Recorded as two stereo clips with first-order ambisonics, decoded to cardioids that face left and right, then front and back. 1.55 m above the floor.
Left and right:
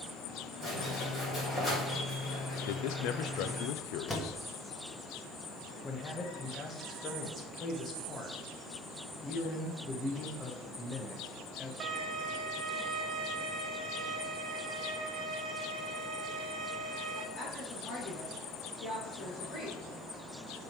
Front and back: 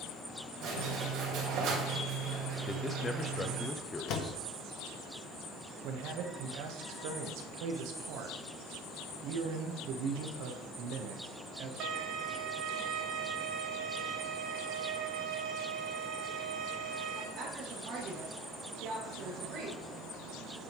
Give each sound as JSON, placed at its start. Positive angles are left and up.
{"t": 0.6, "sound": "a squeak", "azimuth_deg": 155, "distance_m": 3.0}
{"t": 2.7, "sound": "a man speaking", "azimuth_deg": 75, "distance_m": 0.5}
{"t": 4.1, "sound": "a door slam", "azimuth_deg": 15, "distance_m": 1.2}
{"t": 5.8, "sound": "a man speaking", "azimuth_deg": 160, "distance_m": 1.3}
{"t": 11.8, "sound": "a violin", "azimuth_deg": -140, "distance_m": 0.8}
{"t": 17.4, "sound": "a woman speaking", "azimuth_deg": 140, "distance_m": 2.0}